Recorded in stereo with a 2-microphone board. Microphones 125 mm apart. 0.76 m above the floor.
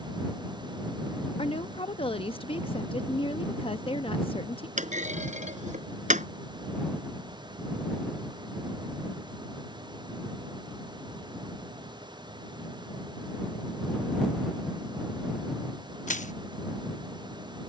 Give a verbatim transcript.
Are known probabilities to be accepted merely because they are not certainty?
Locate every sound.
1.4 s a woman speaking: 45° left (ahead or behind)
4.8 s a clunk: 75° right (ahead or behind)
16.1 s crushing: 85° left